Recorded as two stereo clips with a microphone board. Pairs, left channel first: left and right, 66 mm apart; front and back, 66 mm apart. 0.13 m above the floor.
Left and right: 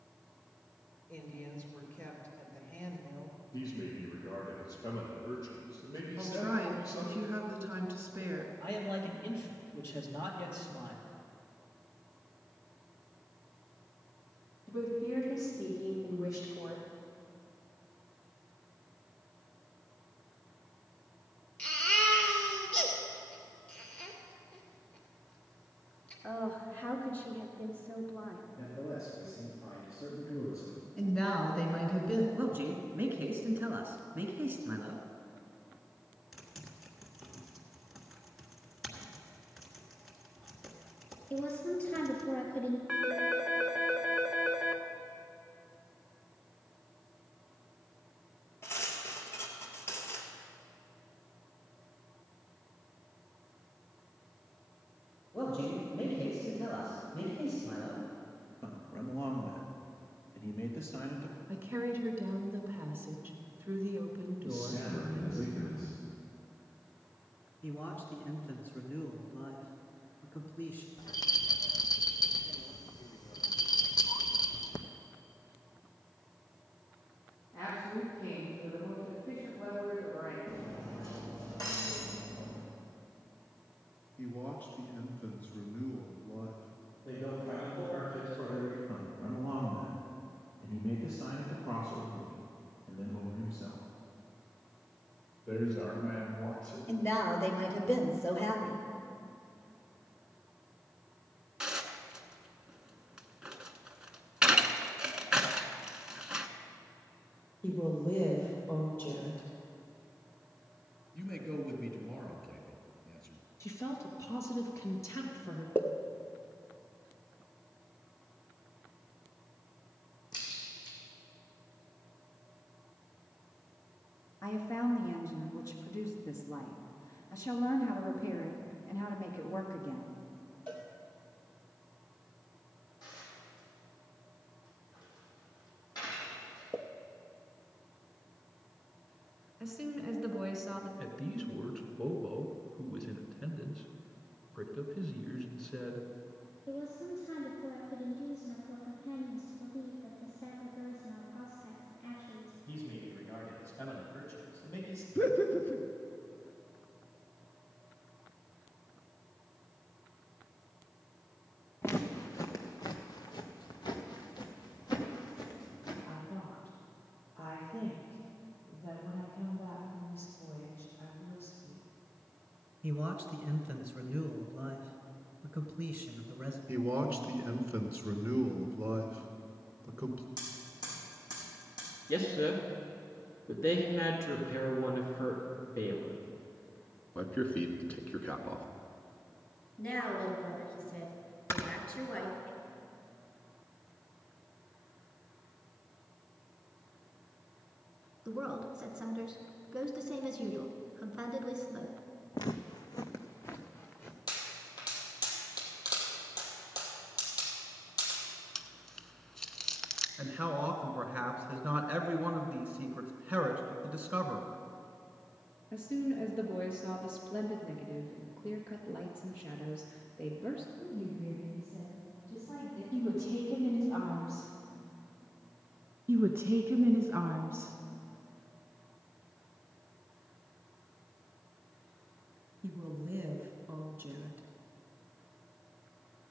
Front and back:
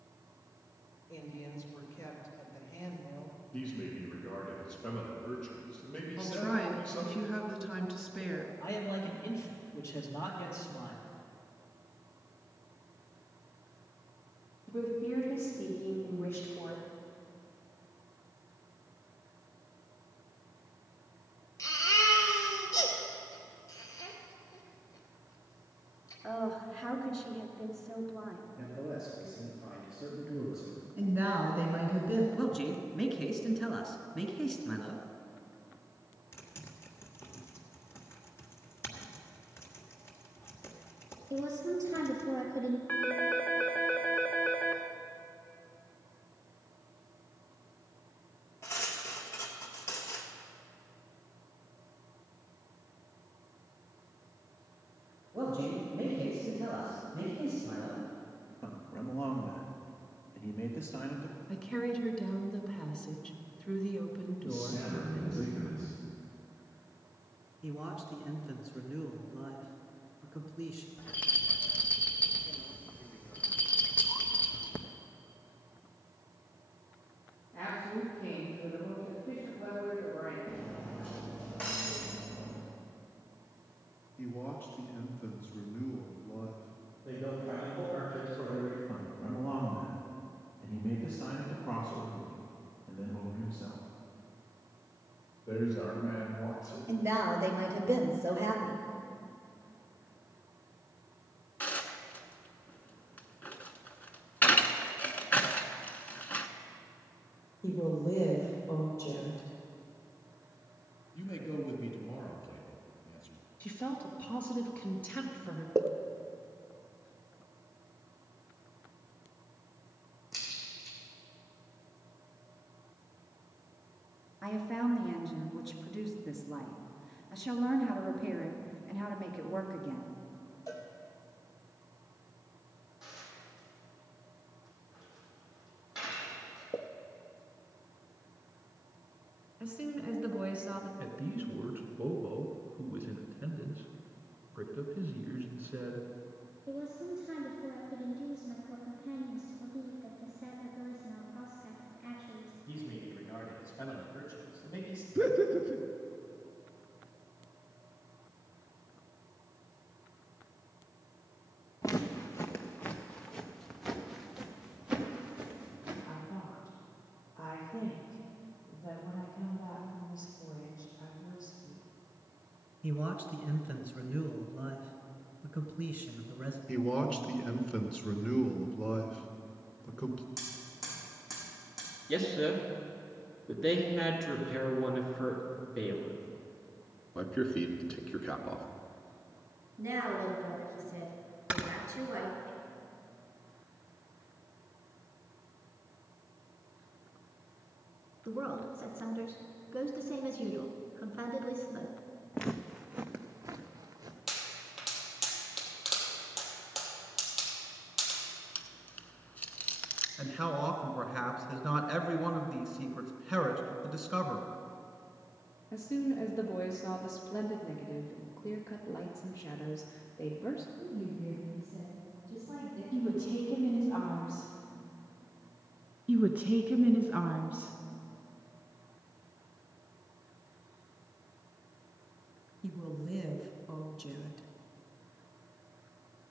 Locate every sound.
1.1 s a woman speaking: 30° left, 2.5 m
3.5 s a man speaking: 70° left, 4 m
6.2 s a woman speaking: 80° right, 1.6 m
8.6 s a man speaking: 40° left, 2.5 m
14.7 s a woman speaking: 55° left, 4.5 m
21.6 s a baby crying: 25° left, 2 m
26.2 s a woman speaking: 80° left, 1.6 m
28.6 s a man speaking: 100° left, 2.5 m
31.0 s a woman speaking: 160° left, 1.7 m
32.4 s a man speaking: 80° right, 1.4 m
36.3 s typing on a keyboard: straight ahead, 1.4 m
41.3 s a woman speaking: 150° left, 3.5 m
42.9 s a phone ringing: 15° right, 0.9 m
48.6 s cutlery clinking: 40° left, 1.6 m
55.3 s a man speaking: 135° left, 3 m
58.6 s a man speaking: 45° left, 2 m
61.5 s a woman speaking: 70° right, 1.3 m
64.4 s a man speaking: 70° left, 3.5 m
67.6 s a man speaking: 115° left, 1.5 m
71.0 s a rattle: 65° left, 0.9 m
77.5 s a man speaking: 60° left, 4 m
80.5 s cutlery clinking: 65° left, 4.5 m
84.2 s a man speaking: 35° left, 1.8 m
87.0 s a man speaking: 110° left, 5.5 m
88.9 s a man speaking: 65° left, 2.5 m
95.5 s a man speaking: 30° left, 3 m
96.9 s a woman speaking: 135° left, 2 m
101.6 s dishes clattering: 25° right, 0.8 m
107.6 s a woman speaking: 30° left, 2.5 m
111.1 s a man speaking: 10° left, 2.5 m
113.6 s a woman speaking: 60° left, 2 m
115.8 s a pop: 145° left, 0.9 m
120.3 s a crack: 90° left, 4 m
124.4 s a woman speaking: 90° left, 1.8 m
130.7 s a cowbell: 30° left, 2 m
133.0 s dishes clattering: 100° left, 4 m
136.7 s a pop: straight ahead, 0.9 m
139.6 s a woman speaking: 165° right, 1.3 m
141.0 s a man speaking: 165° left, 1.3 m
146.7 s a woman speaking: 105° left, 2.0 m
152.7 s a man speaking: 40° left, 4.5 m
155.2 s laughter: 120° left, 1.3 m
161.8 s footsteps: 35° left, 1.3 m; by 166.0 s 115° left, 2.5 m
166.1 s a woman speaking: 35° left, 5 m
172.8 s a man speaking: 145° right, 1.2 m
176.7 s a man speaking: 60° right, 1.1 m
180.4 s hammering: 90° left, 5 m
182.1 s a man speaking: 85° left, 2 m
187.2 s a man speaking: 60° left, 1.2 m
189.8 s a woman speaking: 150° left, 2.5 m
191.5 s snoring: 120° left, 0.9 m
198.2 s a woman speaking: 170° right, 1.6 m
202.3 s footsteps: 70° left, 0.7 m; by 204.2 s 150° left, 1.3 m
204.3 s a pop: 95° left, 2.5 m
208.6 s chewing: 15° left, 0.5 m
210.2 s a man speaking: 110° right, 1.1 m
215.7 s a woman speaking: 40° left, 1.7 m
220.8 s a woman speaking: 140° left, 4 m
222.9 s a woman speaking: 55° left, 4.5 m
226.1 s a woman speaking: 120° right, 1.2 m
232.6 s a woman speaking: 95° right, 1.3 m